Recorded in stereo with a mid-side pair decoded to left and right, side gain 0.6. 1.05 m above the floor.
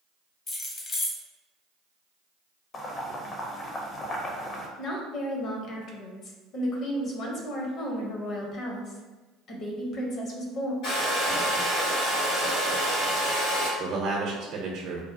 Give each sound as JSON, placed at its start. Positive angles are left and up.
{"t": 0.5, "sound": "keys jangling", "azimuth_deg": 35, "distance_m": 0.6}
{"t": 2.7, "sound": "boiling", "azimuth_deg": 35, "distance_m": 0.5}
{"t": 4.8, "sound": "a woman speaking", "azimuth_deg": 55, "distance_m": 0.7}
{"t": 10.8, "sound": "a hair dryer", "azimuth_deg": 70, "distance_m": 1.6}
{"t": 13.8, "sound": "a man speaking", "azimuth_deg": -55, "distance_m": 0.6}